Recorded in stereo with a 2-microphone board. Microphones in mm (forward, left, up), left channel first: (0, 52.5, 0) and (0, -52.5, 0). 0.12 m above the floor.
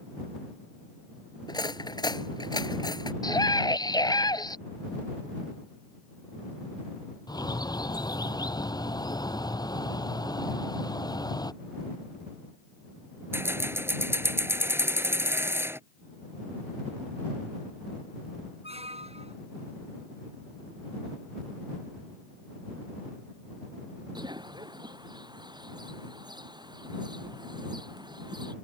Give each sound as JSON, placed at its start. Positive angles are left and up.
{"t": 1.5, "sound": "cutlery clinking", "side_deg": 45}
{"t": 3.2, "sound": "a scream", "side_deg": 40}
{"t": 7.3, "sound": "a bird", "side_deg": 40}
{"t": 13.3, "sound": "keys jangling", "side_deg": -25}
{"t": 18.6, "sound": "a squeak", "side_deg": -85}
{"t": 24.1, "sound": "a bird", "side_deg": -45}